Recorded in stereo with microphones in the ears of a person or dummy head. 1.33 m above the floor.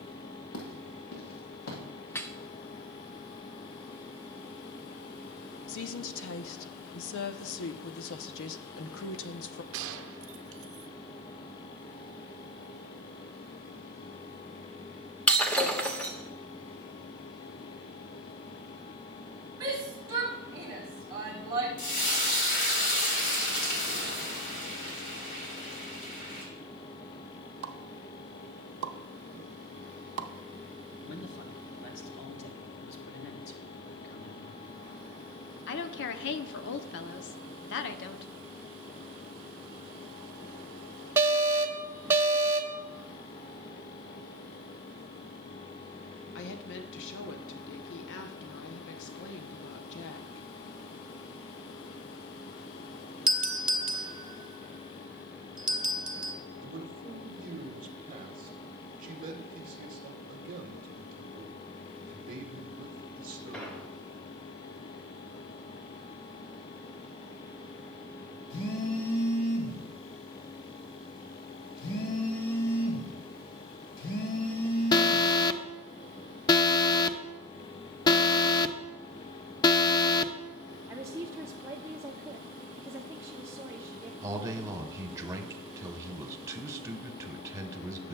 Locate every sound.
0.5 s footsteps: 60° left (ahead or behind), 3 m; by 1.8 s 70° left (ahead or behind), 3.5 m
2.1 s dripping: 15° left (ahead or behind), 0.5 m
5.7 s a woman speaking: 65° left (ahead or behind), 0.6 m
9.7 s a gunshot: 75° right (ahead or behind), 0.7 m
15.3 s breaking glass: 10° left (ahead or behind), 1.1 m
19.6 s a shout: 20° right (ahead or behind), 3.5 m
21.8 s frying: 60° left (ahead or behind), 1.7 m
27.6 s a pop: 60° right (ahead or behind), 0.7 m
31.0 s a man speaking: 65° left (ahead or behind), 1.2 m
35.7 s a woman speaking: 60° left (ahead or behind), 0.7 m
41.2 s an alarm: 15° right (ahead or behind), 0.7 m
46.4 s a woman speaking: 65° left (ahead or behind), 0.7 m
53.3 s a doorbell: 10° right (ahead or behind), 1.0 m
56.6 s a man speaking: 40° right (ahead or behind), 1.4 m
63.5 s an explosion: 5° left (ahead or behind), 1.5 m
68.5 s a phone buzzing: 65° left (ahead or behind), 2.0 m
74.9 s an alarm: 20° left (ahead or behind), 0.5 m
80.9 s a woman speaking: 15° right (ahead or behind), 0.6 m
84.2 s a man speaking: 20° right (ahead or behind), 1.2 m